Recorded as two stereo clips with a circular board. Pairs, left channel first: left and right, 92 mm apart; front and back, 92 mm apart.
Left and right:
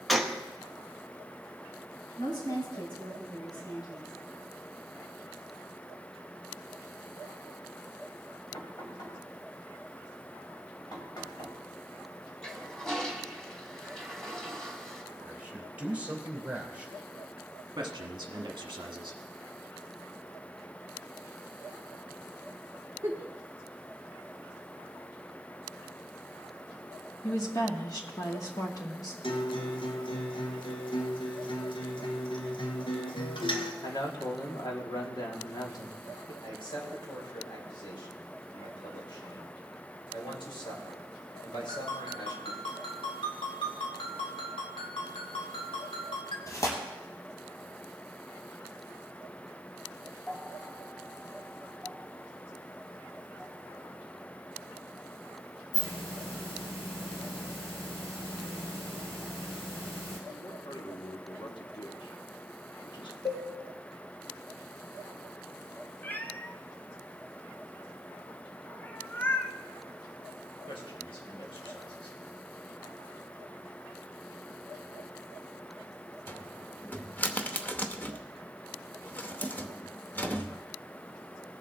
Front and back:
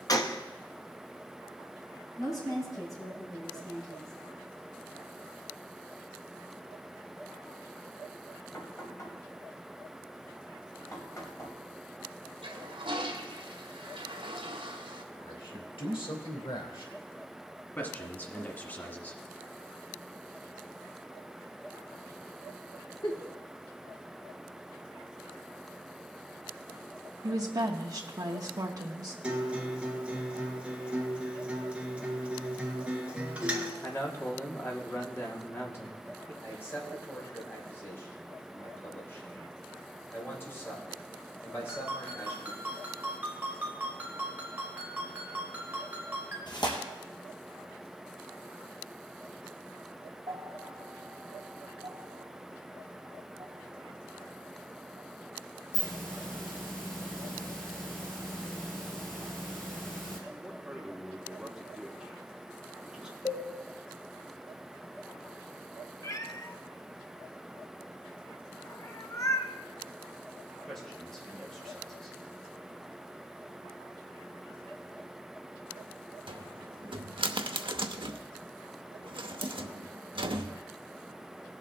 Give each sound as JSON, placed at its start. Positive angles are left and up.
{"t": 0.1, "sound": "a gunshot", "azimuth_deg": 0, "distance_m": 0.9}
{"t": 2.2, "sound": "a woman speaking", "azimuth_deg": 50, "distance_m": 6.0}
{"t": 8.5, "sound": "knocking", "azimuth_deg": 50, "distance_m": 2.5}
{"t": 12.4, "sound": "a toilet flushing", "azimuth_deg": 175, "distance_m": 1.6}
{"t": 15.1, "sound": "a man speaking", "azimuth_deg": -15, "distance_m": 2.5}
{"t": 17.8, "sound": "a man speaking", "azimuth_deg": -55, "distance_m": 1.4}
{"t": 23.0, "sound": "a giggle", "azimuth_deg": -25, "distance_m": 1.6}
{"t": 27.2, "sound": "a woman speaking", "azimuth_deg": 135, "distance_m": 1.1}
{"t": 29.2, "sound": "a guitar", "azimuth_deg": 105, "distance_m": 1.7}
{"t": 33.8, "sound": "a man speaking", "azimuth_deg": 60, "distance_m": 2.0}
{"t": 36.4, "sound": "a man speaking", "azimuth_deg": 65, "distance_m": 4.0}
{"t": 41.7, "sound": "a ringtone", "azimuth_deg": 110, "distance_m": 2.5}
{"t": 46.5, "sound": "tearing paper", "azimuth_deg": 35, "distance_m": 3.0}
{"t": 50.3, "sound": "a bell", "azimuth_deg": 155, "distance_m": 1.9}
{"t": 55.7, "sound": "a hiss", "azimuth_deg": 85, "distance_m": 3.0}
{"t": 60.3, "sound": "a man speaking", "azimuth_deg": 95, "distance_m": 1.6}
{"t": 63.2, "sound": "a cowbell", "azimuth_deg": 50, "distance_m": 3.5}
{"t": 66.0, "sound": "a cat meowing", "azimuth_deg": 35, "distance_m": 0.9}
{"t": 70.7, "sound": "a man speaking", "azimuth_deg": 85, "distance_m": 3.5}
{"t": 76.3, "sound": "a cupboard door", "azimuth_deg": 160, "distance_m": 0.8}